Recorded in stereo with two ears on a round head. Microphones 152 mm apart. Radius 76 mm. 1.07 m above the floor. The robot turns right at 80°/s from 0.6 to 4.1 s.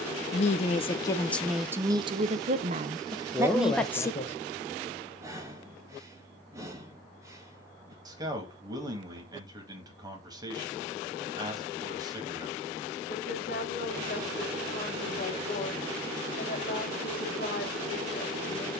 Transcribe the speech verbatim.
Neither is it given to me to meet with a good man. Let me but sit. Scout willingly entered into conversation, asked for a cigarette. With his natural justice, and at last he supplied the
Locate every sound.
0.3 s a woman speaking: 110° left, 0.5 m; by 4.1 s 30° left, 0.5 m
3.1 s a man speaking: 30° right, 0.7 m; by 4.3 s 50° left, 0.7 m
5.2 s breathing: 15° right (ahead or behind), 1.5 m
8.1 s a man speaking: 20° right (ahead or behind), 1.9 m
13.1 s a woman speaking: 55° left (ahead or behind), 4.5 m